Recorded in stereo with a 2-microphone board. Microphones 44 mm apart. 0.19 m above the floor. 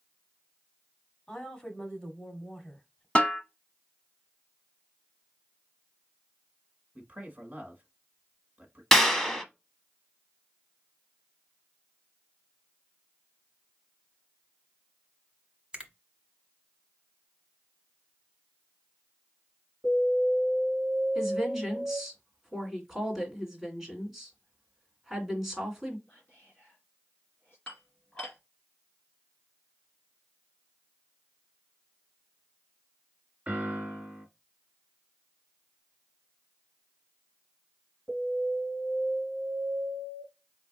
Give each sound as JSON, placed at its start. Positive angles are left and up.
{"t": 1.3, "sound": "a woman speaking", "side_deg": 20, "distance_m": 1.1}
{"t": 3.1, "sound": "a snare drum", "side_deg": 30, "distance_m": 1.0}
{"t": 7.0, "sound": "a man speaking", "side_deg": -30, "distance_m": 1.6}
{"t": 8.9, "sound": "a clap", "side_deg": 10, "distance_m": 0.8}
{"t": 15.7, "sound": "a finger snap", "side_deg": -20, "distance_m": 1.1}
{"t": 19.8, "sound": "an alarm", "side_deg": 30, "distance_m": 3.0}
{"t": 21.1, "sound": "a woman speaking", "side_deg": -10, "distance_m": 2.0}
{"t": 26.1, "sound": "whispering", "side_deg": 45, "distance_m": 2.5}
{"t": 27.7, "sound": "dishes clattering", "side_deg": 20, "distance_m": 2.0}
{"t": 33.5, "sound": "a piano", "side_deg": -40, "distance_m": 1.9}
{"t": 38.1, "sound": "an alarm", "side_deg": 30, "distance_m": 3.0}